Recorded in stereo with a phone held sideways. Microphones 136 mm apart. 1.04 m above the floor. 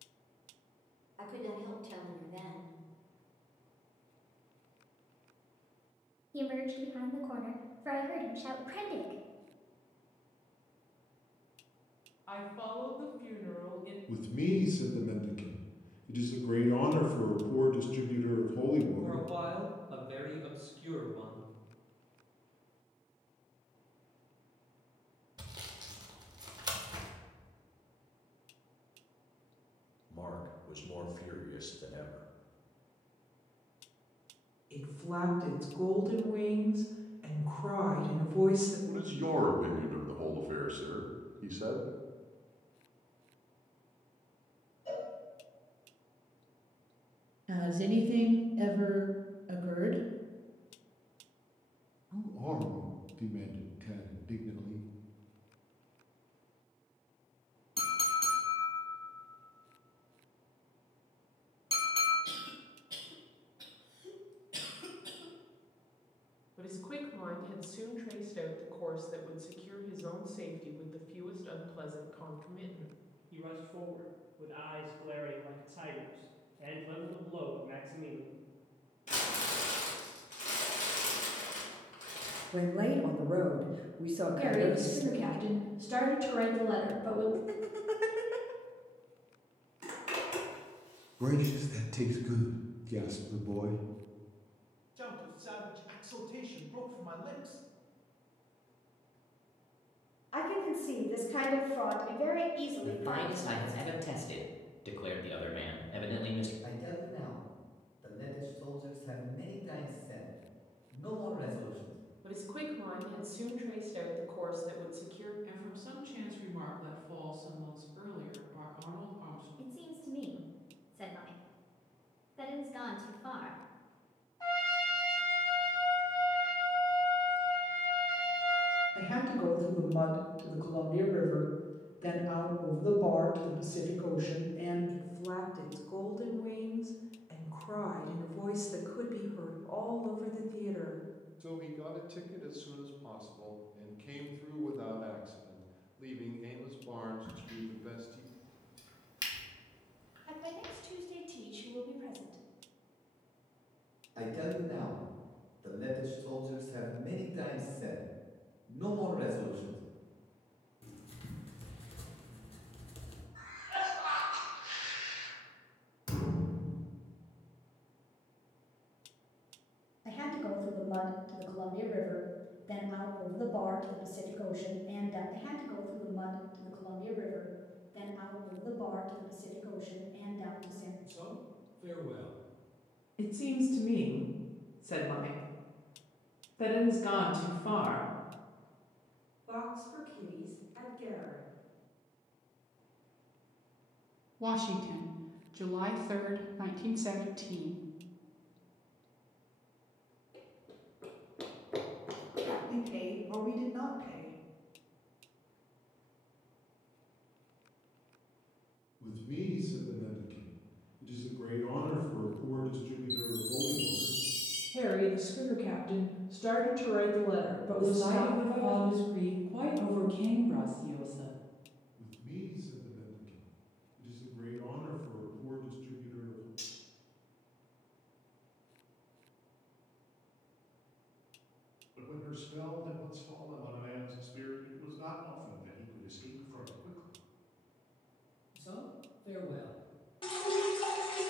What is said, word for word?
I could not help telling her then. He emerged behind the corner, for I heard him shout, "Prendick!" I followed the funeral in... With me, said the mendicant. It is a great honor for a poor distributor of holy water. For a while, a very obscure one. Mark was more furious than ever. It flapped its golden wings and cried in a voice that... What is your opinion of the whole affair, sir? He said. Has anything ever occurred? Who are you? Demanded Tad indignantly. But his quick mind had soon traced out the course that would secure his own safety with the fewest unpleasant concomitant. He rushed forward, with eyes glaring like a tiger's, and leveled a blow at Maximilian. When late on the road, we saw Gary, the schooner captain, started to write the letter, but would... Gracious, that tastes good, gasped the boy. A shout of savage exultation broke from my lips. I can conceive this kind of fraud to be very easily... The finest I have ever tested, declared the other man, evidently Mister I tell you now, the Lettish soldiers have many times said, no more resolutions. But his quick mind had soon traced out the course that would secure... And from some chance remark let fall some months earlier by Arnold Armstrong. It seems to me, said Mike, that it has gone too far. I had to go through the mud to the Columbia River, then out over the bar to the Pacific Ocean, and it flapped its golden wings and cried in a voice that could be heard all over the theater. So he got a ticket as soon as possible and came through without accident, leaving Amos Barnes to do the best he could. At my next Tuesday teach, you will be present. I tell you now, the Lettish soldiers have many times said, no more resolutions. I had to go through the mud to the Columbia River, then out over the bar to the Pacific Ocean, and uh, I had to go through the mud to the Columbia River, then out over the bar to the Pacific Ocean, and down to San Francisco. So, farewell. It seems to me, said Mike, that it has gone too far. Box for kitties at Garrett. Washington, July third, nineteen seventeen. We paid or we did not pay. With me, said the mendicant, it is a great honor for a poor distributor of holy water. Harry, the schooner captain, started to write the letter, but was stopped with father's grief quite overcame Graciosa. With me, said the mendicant, it is a great honor for a poor distributor of... But when her spell had once fallen on a man's spirit, it was not often that he could escape from it quickly. So, farewell.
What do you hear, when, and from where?
1.2 s a woman speaking: 75° right (ahead or behind), 1.1 m
6.3 s a woman speaking: 20° right (ahead or behind), 0.5 m
12.3 s a woman speaking: 15° left (ahead or behind), 0.8 m
14.1 s a man speaking: 80° left, 0.6 m
19.0 s a man speaking: 50° right (ahead or behind), 1.0 m
25.4 s sawing: 30° right (ahead or behind), 0.6 m
30.1 s a man speaking: 30° left (ahead or behind), 0.6 m
34.7 s a woman speaking: 15° right (ahead or behind), 1.3 m
38.9 s a man speaking: 70° right (ahead or behind), 0.6 m
44.9 s a cowbell: 55° left (ahead or behind), 1.6 m
47.5 s a woman speaking: 75° right (ahead or behind), 0.6 m
52.1 s a man speaking: 10° right (ahead or behind), 0.7 m
57.8 s a clink: 45° right (ahead or behind), 1.0 m
62.2 s a cough: 30° right (ahead or behind), 1.0 m
66.6 s a woman speaking: 5° left (ahead or behind), 0.8 m
73.3 s a man speaking: 50° right (ahead or behind), 0.6 m
79.1 s crumpling: 65° left (ahead or behind), 1.2 m
82.5 s a woman speaking: 40° right (ahead or behind), 0.6 m
84.4 s a woman speaking: 15° right (ahead or behind), 1.0 m
87.3 s laughter: 20° right (ahead or behind), 0.5 m
89.8 s a zipper: 65° right (ahead or behind), 1.3 m
91.2 s a man speaking: 20° right (ahead or behind), 0.5 m
95.0 s a man speaking: 35° right (ahead or behind), 0.9 m
100.3 s a woman speaking: 50° left (ahead or behind), 0.8 m
102.8 s a man speaking: 50° left (ahead or behind), 0.6 m
106.6 s a man speaking: 40° left (ahead or behind), 1.8 m
112.2 s a woman speaking: 45° right (ahead or behind), 0.9 m
115.4 s a woman speaking: 80° right, 1.3 m
119.6 s a woman speaking: 5° right (ahead or behind), 0.8 m
124.4 s a trumpet: 30° left (ahead or behind), 1.0 m
128.9 s a woman speaking: 70° left (ahead or behind), 1.3 m
134.9 s a woman speaking: 20° left (ahead or behind), 0.7 m
141.4 s a man speaking: 10° right (ahead or behind), 0.7 m
147.2 s a crack: 30° right (ahead or behind), 0.9 m
150.3 s a woman speaking: 45° right (ahead or behind), 0.9 m
154.2 s a man speaking: 55° right (ahead or behind), 1.7 m
160.8 s writing: 45° left (ahead or behind), 0.6 m
163.3 s a cough: 65° right (ahead or behind), 1.9 m
166.1 s a thud: 35° left (ahead or behind), 0.8 m
170.1 s a woman speaking: 35° left (ahead or behind), 0.8 m
175.3 s a woman speaking: 45° left (ahead or behind), 1.7 m
181.0 s a man speaking: 15° right (ahead or behind), 1.4 m
183.2 s a woman speaking: 70° left (ahead or behind), 0.6 m
189.5 s a woman speaking: 85° right, 2.0 m
194.4 s a woman speaking: 30° right (ahead or behind), 0.6 m
200.3 s running footsteps: 40° left (ahead or behind), 1.2 m; by 202.6 s 30° right (ahead or behind), 1.1 m
202.7 s a woman speaking: 30° right (ahead or behind), 1.6 m
209.0 s a man speaking: 50° left (ahead or behind), 1.8 m
213.1 s a chime: 15° right (ahead or behind), 1.0 m
214.7 s a woman speaking: 25° left (ahead or behind), 0.8 m
217.8 s a woman speaking: 55° right (ahead or behind), 1.2 m
222.0 s a man speaking: 15° right (ahead or behind), 1.5 m
226.6 s cutlery clinking: 55° left (ahead or behind), 0.9 m
232.0 s a man speaking: 60° right (ahead or behind), 1.8 m
238.5 s a man speaking: 55° left (ahead or behind), 1.6 m
240.2 s dripping: 40° left (ahead or behind), 0.7 m